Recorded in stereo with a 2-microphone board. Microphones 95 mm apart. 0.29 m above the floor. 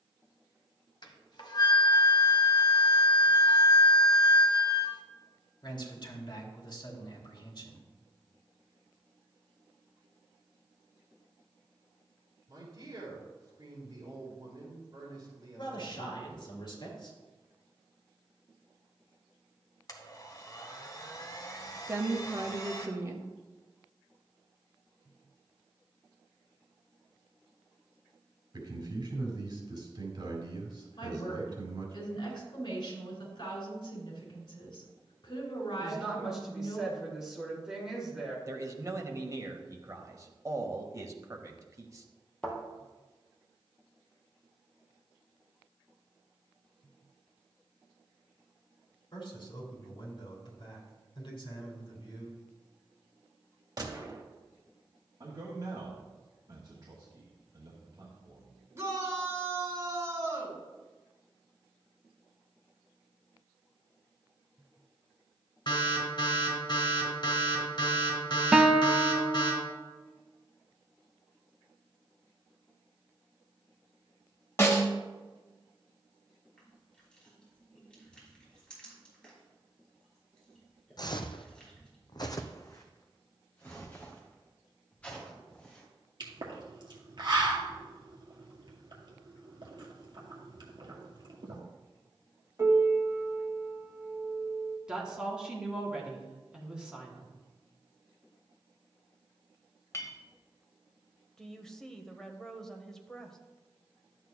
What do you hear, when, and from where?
1.0 s a flute: 55° left (ahead or behind), 1.1 m
5.6 s a man speaking: 50° left (ahead or behind), 2.0 m
12.5 s a man speaking: 40° right (ahead or behind), 4.5 m
15.6 s a man speaking: 55° left (ahead or behind), 4 m
19.9 s a blender: 40° left (ahead or behind), 1.1 m
21.9 s a woman speaking: 30° right (ahead or behind), 1.0 m
28.5 s a man speaking: 45° right (ahead or behind), 3.5 m
31.0 s a woman speaking: 50° left (ahead or behind), 4 m
35.8 s a woman speaking: 5° right (ahead or behind), 3.5 m
38.5 s a man speaking: 35° right (ahead or behind), 1.1 m
42.4 s a thud: 5° left (ahead or behind), 2.5 m
49.1 s a man speaking: 55° left (ahead or behind), 3.5 m
53.8 s a gunshot: 45° right (ahead or behind), 1.6 m
55.2 s a man speaking: 40° right (ahead or behind), 1.7 m
58.8 s a shout: 30° right (ahead or behind), 3 m
65.7 s an alarm: 50° left (ahead or behind), 3.5 m
68.5 s a guitar: 10° right (ahead or behind), 0.6 m
74.6 s a snare drum: 30° left (ahead or behind), 1.2 m
76.6 s crushing: 10° left (ahead or behind), 4 m
81.0 s footsteps: 45° left (ahead or behind), 0.8 m; by 85.9 s 10° left (ahead or behind), 4 m
86.2 s a pop: 50° right (ahead or behind), 2 m
92.6 s a piano: 30° right (ahead or behind), 1.5 m
94.9 s a woman speaking: 10° right (ahead or behind), 2.5 m
99.9 s a clink: 30° left (ahead or behind), 0.8 m
101.4 s a woman speaking: 5° left (ahead or behind), 0.9 m